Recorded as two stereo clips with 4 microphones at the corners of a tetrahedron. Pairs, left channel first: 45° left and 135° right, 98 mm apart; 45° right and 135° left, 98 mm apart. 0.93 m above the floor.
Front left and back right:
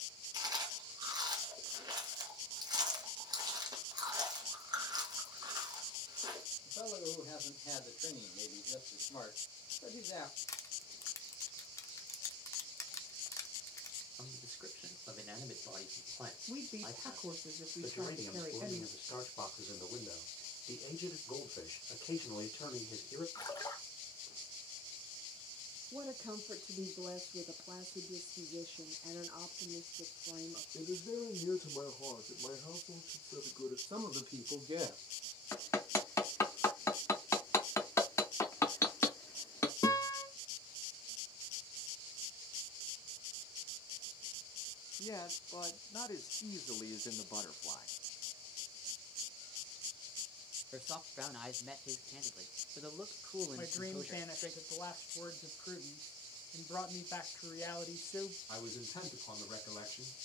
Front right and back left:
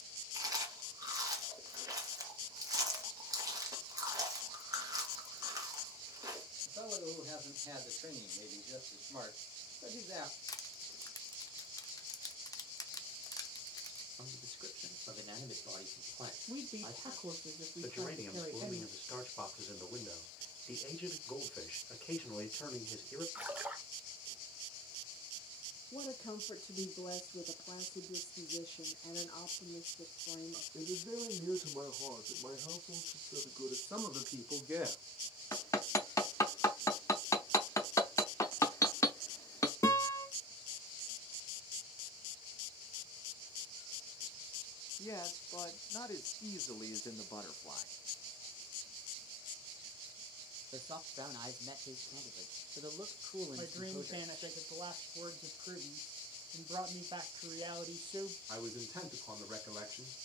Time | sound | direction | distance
0.3 | chewing | straight behind | 1.0 m
6.7 | a man speaking | 85° left | 1.9 m
10.5 | crushing | 5° right | 0.7 m
14.2 | a man speaking | 155° left | 1.4 m
16.5 | a woman speaking | 170° left | 0.7 m
17.8 | a man speaking | 30° left | 1.3 m
23.4 | a splash | 65° left | 0.7 m
25.9 | a woman speaking | 85° right | 0.5 m
30.7 | a man speaking | 95° left | 1.3 m
33.9 | a man speaking | 155° right | 1.0 m
35.5 | hammering | straight ahead | 0.6 m
39.8 | a guitar | 5° left | 0.6 m
45.0 | a man speaking | straight ahead | 0.6 m
50.7 | a man speaking | 145° left | 0.6 m
53.5 | a man speaking | 105° left | 0.8 m
58.5 | a man speaking | 80° left | 3 m